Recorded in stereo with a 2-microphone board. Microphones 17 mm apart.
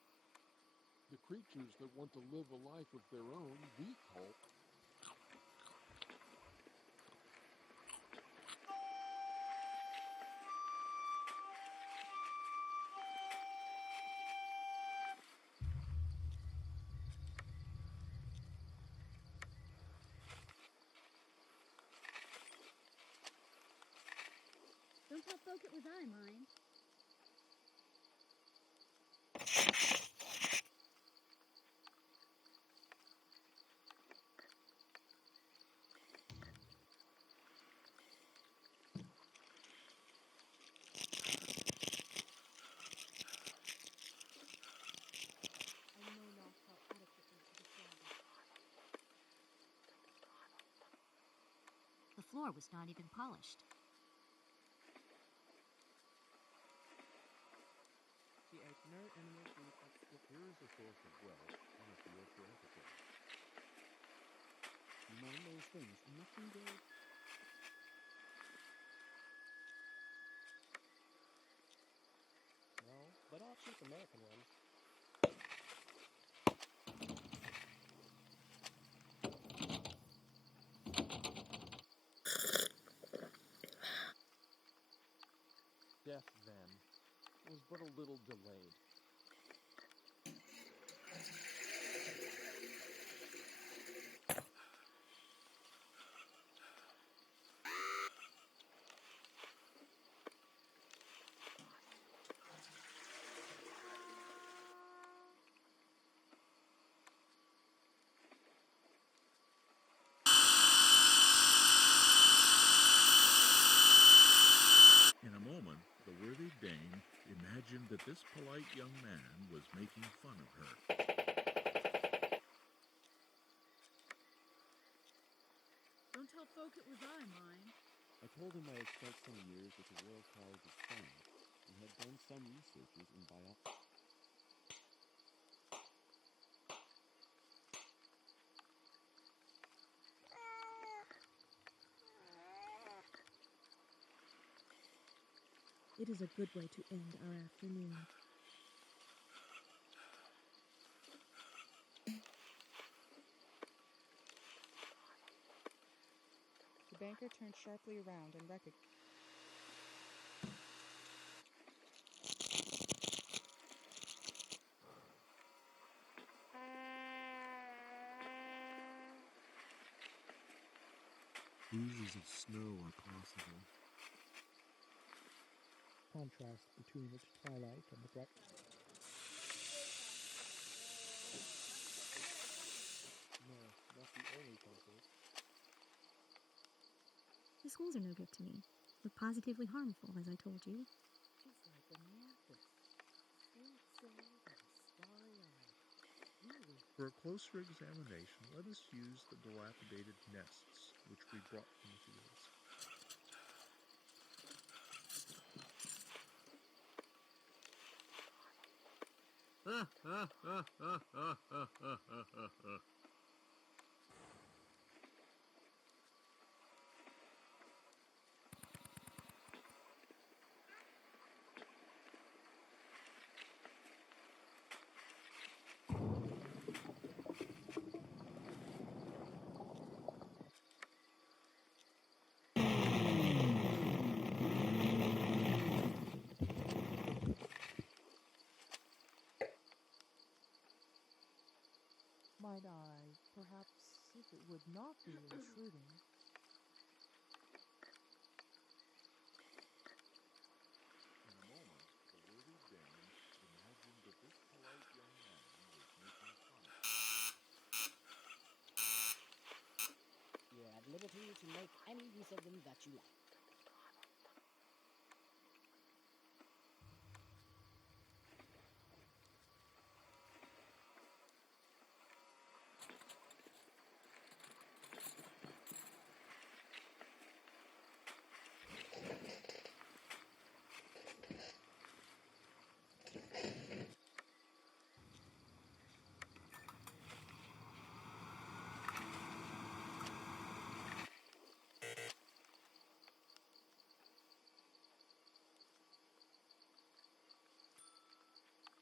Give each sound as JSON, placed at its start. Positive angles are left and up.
{"t": 1.1, "sound": "a man speaking", "side_deg": -65}
{"t": 4.4, "sound": "chewing", "side_deg": -75}
{"t": 8.7, "sound": "a flute", "side_deg": -50}
{"t": 15.6, "sound": "an explosion", "side_deg": 5}
{"t": 22.5, "sound": "a bicycle bell", "side_deg": 75}
{"t": 25.1, "sound": "a woman speaking", "side_deg": 55}
{"t": 29.4, "sound": "crumpling", "side_deg": 85}
{"t": 36.3, "sound": "a thud", "side_deg": 60}
{"t": 39.0, "sound": "tape being pulled", "side_deg": 20}
{"t": 45.9, "sound": "a woman speaking", "side_deg": 75}
{"t": 52.2, "sound": "a woman speaking", "side_deg": -15}
{"t": 58.5, "sound": "a woman speaking", "side_deg": 15}
{"t": 60.3, "sound": "a man speaking", "side_deg": -60}
{"t": 65.1, "sound": "a man speaking", "side_deg": 65}
{"t": 66.9, "sound": "a flute", "side_deg": 10}
{"t": 72.8, "sound": "a man speaking", "side_deg": 70}
{"t": 75.2, "sound": "chopping", "side_deg": 15}
{"t": 76.9, "sound": "a rattle", "side_deg": -70}
{"t": 82.2, "sound": "a gasp", "side_deg": -5}
{"t": 86.0, "sound": "a woman speaking", "side_deg": -75}
{"t": 90.2, "sound": "a toilet flushing", "side_deg": -60}
{"t": 94.3, "sound": "breaking glass", "side_deg": 30}
{"t": 97.7, "sound": "an alarm", "side_deg": 45}
{"t": 101.6, "sound": "a toilet flushing", "side_deg": -20}
{"t": 103.7, "sound": "a trumpet", "side_deg": -40}
{"t": 110.3, "sound": "a bell", "side_deg": 35}
{"t": 115.2, "sound": "a man speaking", "side_deg": 15}
{"t": 120.9, "sound": "a gunshot", "side_deg": -65}
{"t": 126.1, "sound": "a woman speaking", "side_deg": -20}
{"t": 128.2, "sound": "a man speaking", "side_deg": 25}
{"t": 133.7, "sound": "a clap", "side_deg": -75}
{"t": 140.2, "sound": "a cat meowing", "side_deg": 40}
{"t": 146.0, "sound": "a woman speaking", "side_deg": -30}
{"t": 152.1, "sound": "a snare drum", "side_deg": 30}
{"t": 156.9, "sound": "a woman speaking", "side_deg": 45}
{"t": 158.8, "sound": "a hair dryer", "side_deg": -5}
{"t": 160.4, "sound": "tape being pulled", "side_deg": 30}
{"t": 164.8, "sound": "breathing", "side_deg": -5}
{"t": 166.5, "sound": "a trumpet", "side_deg": -75}
{"t": 171.7, "sound": "a man speaking", "side_deg": -15}
{"t": 176.1, "sound": "a man speaking", "side_deg": 35}
{"t": 178.4, "sound": "a hiss", "side_deg": -35}
{"t": 183.4, "sound": "a man speaking", "side_deg": -75}
{"t": 187.6, "sound": "a woman speaking", "side_deg": -15}
{"t": 191.4, "sound": "a woman speaking", "side_deg": 40}
{"t": 197.0, "sound": "a man speaking", "side_deg": -40}
{"t": 202.8, "sound": "cutlery clinking", "side_deg": 45}
{"t": 209.7, "sound": "laughter", "side_deg": 25}
{"t": 214.1, "sound": "an explosion", "side_deg": 0}
{"t": 218.5, "sound": "a drill", "side_deg": 25}
{"t": 220.7, "sound": "a child speaking", "side_deg": 50}
{"t": 225.9, "sound": "a splash", "side_deg": 85}
{"t": 232.6, "sound": "a drill", "side_deg": -50}
{"t": 239.4, "sound": "tapping", "side_deg": 0}
{"t": 242.4, "sound": "a woman speaking", "side_deg": -30}
{"t": 245.0, "sound": "throat clearing", "side_deg": -65}
{"t": 251.2, "sound": "a man speaking", "side_deg": -5}
{"t": 256.8, "sound": "a doorbell", "side_deg": 20}
{"t": 260.5, "sound": "a man speaking", "side_deg": -45}
{"t": 266.8, "sound": "an explosion", "side_deg": -85}
{"t": 272.8, "sound": "cutlery clinking", "side_deg": 45}
{"t": 278.6, "sound": "a squeak", "side_deg": 60}
{"t": 285.0, "sound": "a microwave", "side_deg": 0}
{"t": 291.8, "sound": "a buzzer", "side_deg": 20}
{"t": 297.8, "sound": "a buzzer", "side_deg": -10}